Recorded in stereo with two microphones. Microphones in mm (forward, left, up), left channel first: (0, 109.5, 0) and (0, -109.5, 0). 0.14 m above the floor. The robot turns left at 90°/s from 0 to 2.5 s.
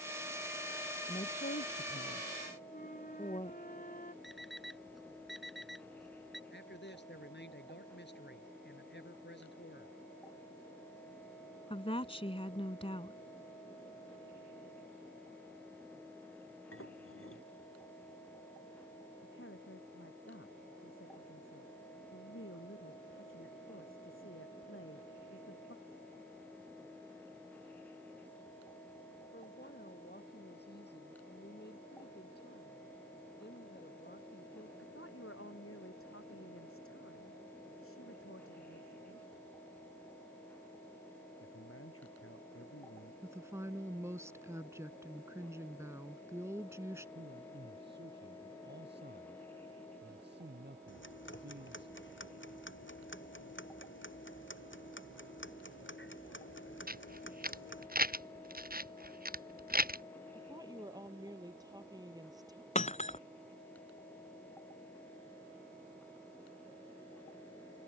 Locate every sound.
1.1 s a woman speaking: 20° left (ahead or behind); by 3.6 s 30° left (ahead or behind)
2.7 s a flute: 40° left (ahead or behind)
4.2 s an alarm clock: centre (ahead or behind)
6.5 s a man speaking: 55° left (ahead or behind)
11.7 s a woman speaking: 25° left (ahead or behind)
16.7 s dishes clattering: 80° left
19.2 s a woman speaking: 70° left (ahead or behind)
29.3 s a woman speaking: 50° left (ahead or behind)
34.8 s a woman speaking: 80° left
41.4 s a man speaking: 80° left
43.2 s a woman speaking: 15° right (ahead or behind)
47.1 s a man speaking: 50° right (ahead or behind)
50.9 s ticking: 60° left (ahead or behind)
56.9 s a camera shutter: 45° right (ahead or behind)
60.3 s a woman speaking: 20° right (ahead or behind)
62.8 s breaking glass: 30° left (ahead or behind)